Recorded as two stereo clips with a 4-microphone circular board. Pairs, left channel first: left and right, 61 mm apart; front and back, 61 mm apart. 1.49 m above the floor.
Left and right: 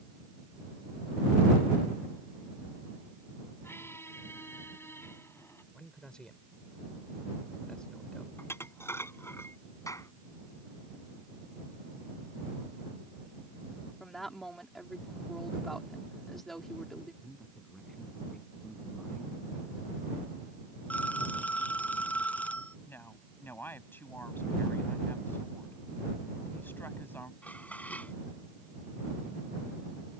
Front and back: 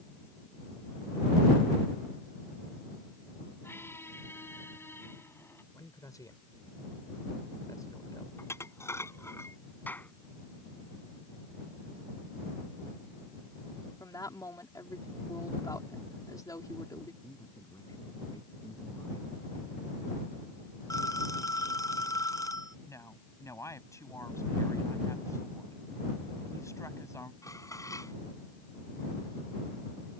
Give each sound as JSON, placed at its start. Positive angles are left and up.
{"t": 3.6, "sound": "a squeak", "azimuth_deg": 45}
{"t": 5.7, "sound": "a man speaking", "azimuth_deg": 15}
{"t": 8.4, "sound": "dishes clattering", "azimuth_deg": 45}
{"t": 9.9, "sound": "a clap", "azimuth_deg": 60}
{"t": 14.0, "sound": "a woman speaking", "azimuth_deg": 5}
{"t": 17.2, "sound": "a man speaking", "azimuth_deg": 10}
{"t": 20.9, "sound": "a phone ringing", "azimuth_deg": 25}
{"t": 22.9, "sound": "a woman speaking", "azimuth_deg": 35}
{"t": 27.4, "sound": "dishes clattering", "azimuth_deg": 25}